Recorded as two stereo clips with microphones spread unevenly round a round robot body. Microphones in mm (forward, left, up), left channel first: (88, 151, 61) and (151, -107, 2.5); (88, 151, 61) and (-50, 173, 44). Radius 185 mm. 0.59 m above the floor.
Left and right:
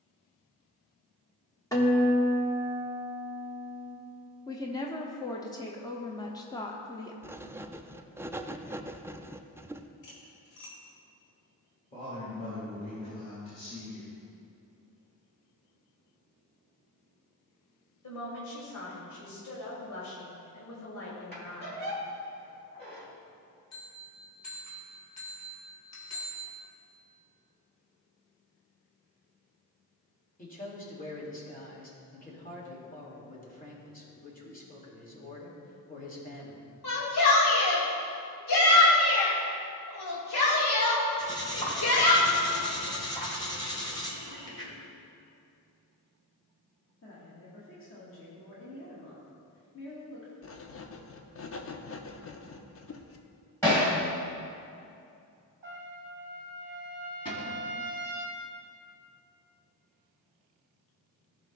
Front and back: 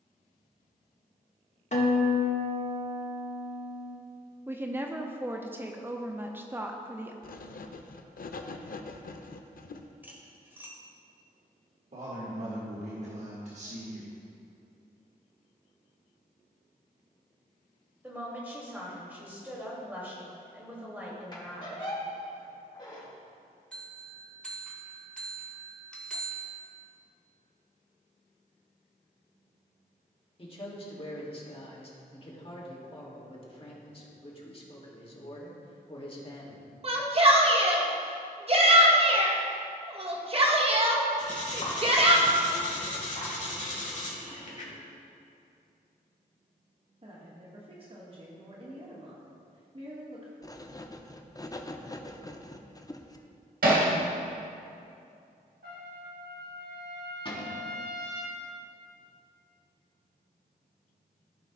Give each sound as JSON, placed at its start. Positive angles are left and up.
{"t": 1.7, "sound": "a guitar", "azimuth_deg": 20, "distance_m": 1.6}
{"t": 4.5, "sound": "a woman speaking", "azimuth_deg": -170, "distance_m": 0.6}
{"t": 7.2, "sound": "writing", "azimuth_deg": 10, "distance_m": 0.5}
{"t": 10.0, "sound": "cutlery clinking", "azimuth_deg": 95, "distance_m": 1.8}
{"t": 11.9, "sound": "a man speaking", "azimuth_deg": 175, "distance_m": 1.8}
{"t": 18.0, "sound": "a woman speaking", "azimuth_deg": 95, "distance_m": 3.0}
{"t": 21.3, "sound": "a squeak", "azimuth_deg": 50, "distance_m": 3.0}
{"t": 23.7, "sound": "a bell", "azimuth_deg": 75, "distance_m": 2.0}
{"t": 30.4, "sound": "a man speaking", "azimuth_deg": 40, "distance_m": 2.5}
{"t": 36.8, "sound": "a shout", "azimuth_deg": 140, "distance_m": 1.7}
{"t": 41.2, "sound": "cutlery clinking", "azimuth_deg": 25, "distance_m": 2.0}
{"t": 47.0, "sound": "a woman speaking", "azimuth_deg": 150, "distance_m": 1.5}
{"t": 50.4, "sound": "writing", "azimuth_deg": 60, "distance_m": 0.8}
{"t": 53.6, "sound": "hammering", "azimuth_deg": -175, "distance_m": 1.5}
{"t": 55.6, "sound": "a trumpet", "azimuth_deg": -145, "distance_m": 0.6}
{"t": 57.2, "sound": "a cupboard door", "azimuth_deg": 45, "distance_m": 2.0}